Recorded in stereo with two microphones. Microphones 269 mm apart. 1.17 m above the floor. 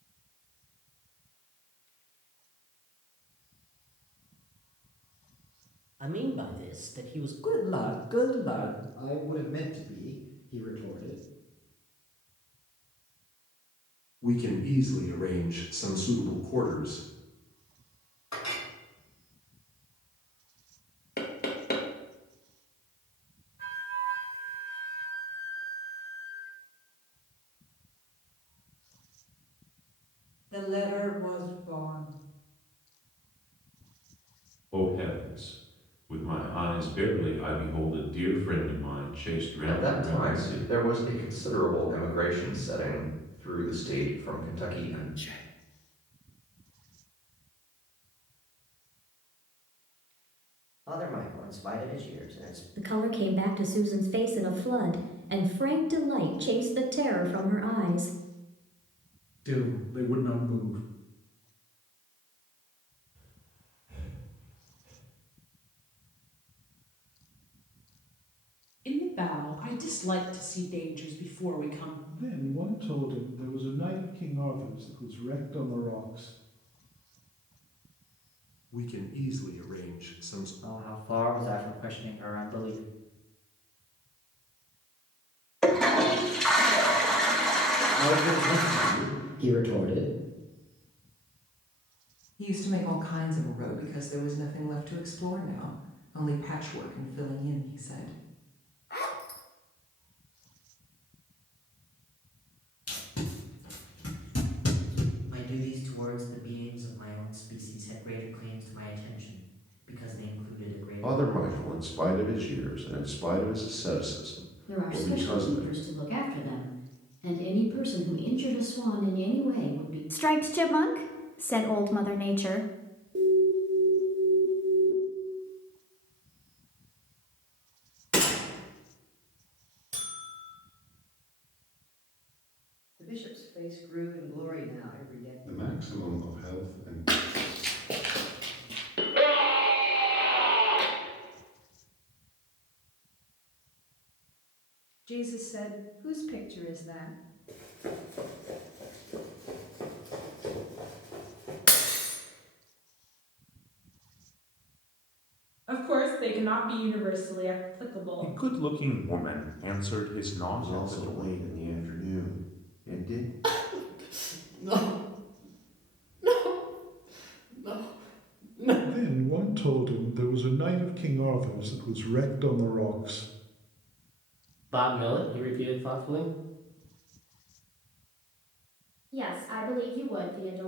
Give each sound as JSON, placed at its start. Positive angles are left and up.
{"t": 6.0, "sound": "a man speaking", "side_deg": -30, "distance_m": 0.7}
{"t": 7.4, "sound": "a man speaking", "side_deg": 15, "distance_m": 0.7}
{"t": 9.0, "sound": "a man speaking", "side_deg": 50, "distance_m": 0.8}
{"t": 14.2, "sound": "a man speaking", "side_deg": 35, "distance_m": 1.5}
{"t": 18.3, "sound": "a clink", "side_deg": 80, "distance_m": 1.0}
{"t": 21.2, "sound": "knocking", "side_deg": 35, "distance_m": 0.7}
{"t": 23.6, "sound": "a flute", "side_deg": 40, "distance_m": 1.6}
{"t": 30.5, "sound": "a woman speaking", "side_deg": 55, "distance_m": 1.8}
{"t": 34.7, "sound": "a man speaking", "side_deg": 0, "distance_m": 2.0}
{"t": 39.7, "sound": "a man speaking", "side_deg": 25, "distance_m": 1.9}
{"t": 45.2, "sound": "whispering", "side_deg": 45, "distance_m": 0.5}
{"t": 50.9, "sound": "a man speaking", "side_deg": 0, "distance_m": 1.6}
{"t": 52.8, "sound": "a woman speaking", "side_deg": -45, "distance_m": 0.7}
{"t": 59.5, "sound": "a man speaking", "side_deg": 50, "distance_m": 1.2}
{"t": 63.1, "sound": "breathing", "side_deg": -10, "distance_m": 2.0}
{"t": 68.8, "sound": "a woman speaking", "side_deg": 30, "distance_m": 1.0}
{"t": 72.1, "sound": "a man speaking", "side_deg": -15, "distance_m": 1.5}
{"t": 78.7, "sound": "a man speaking", "side_deg": 75, "distance_m": 0.7}
{"t": 80.6, "sound": "a man speaking", "side_deg": 60, "distance_m": 1.2}
{"t": 85.6, "sound": "a toilet flushing", "side_deg": 5, "distance_m": 0.6}
{"t": 87.9, "sound": "a man speaking", "side_deg": -10, "distance_m": 2.0}
{"t": 92.4, "sound": "a woman speaking", "side_deg": 50, "distance_m": 1.1}
{"t": 98.9, "sound": "a zipper", "side_deg": 40, "distance_m": 0.7}
{"t": 102.9, "sound": "tape being pulled", "side_deg": 65, "distance_m": 1.3}
{"t": 105.3, "sound": "a man speaking", "side_deg": 85, "distance_m": 1.8}
{"t": 111.0, "sound": "a man speaking", "side_deg": 0, "distance_m": 0.9}
{"t": 114.7, "sound": "a woman speaking", "side_deg": 80, "distance_m": 1.3}
{"t": 120.1, "sound": "a woman speaking", "side_deg": 5, "distance_m": 0.5}
{"t": 123.2, "sound": "an alarm", "side_deg": -45, "distance_m": 0.5}
{"t": 128.1, "sound": "a gunshot", "side_deg": 5, "distance_m": 1.6}
{"t": 129.9, "sound": "a buzzer", "side_deg": -25, "distance_m": 1.0}
{"t": 133.0, "sound": "a man speaking", "side_deg": 5, "distance_m": 1.7}
{"t": 135.4, "sound": "a man speaking", "side_deg": 25, "distance_m": 2.0}
{"t": 137.1, "sound": "running footsteps", "side_deg": 15, "distance_m": 1.2}
{"t": 139.0, "sound": "a scream", "side_deg": -40, "distance_m": 1.0}
{"t": 145.1, "sound": "a woman speaking", "side_deg": 50, "distance_m": 0.7}
{"t": 147.5, "sound": "running footsteps", "side_deg": 5, "distance_m": 1.2}
{"t": 151.7, "sound": "breaking glass", "side_deg": 60, "distance_m": 1.4}
{"t": 155.7, "sound": "a woman speaking", "side_deg": -20, "distance_m": 1.3}
{"t": 158.2, "sound": "a man speaking", "side_deg": 20, "distance_m": 0.5}
{"t": 160.5, "sound": "a man speaking", "side_deg": 65, "distance_m": 1.2}
{"t": 163.4, "sound": "crying", "side_deg": -15, "distance_m": 0.8}
{"t": 168.8, "sound": "a man speaking", "side_deg": -45, "distance_m": 0.6}
{"t": 174.7, "sound": "a man speaking", "side_deg": -10, "distance_m": 0.7}
{"t": 179.1, "sound": "a woman speaking", "side_deg": -15, "distance_m": 1.8}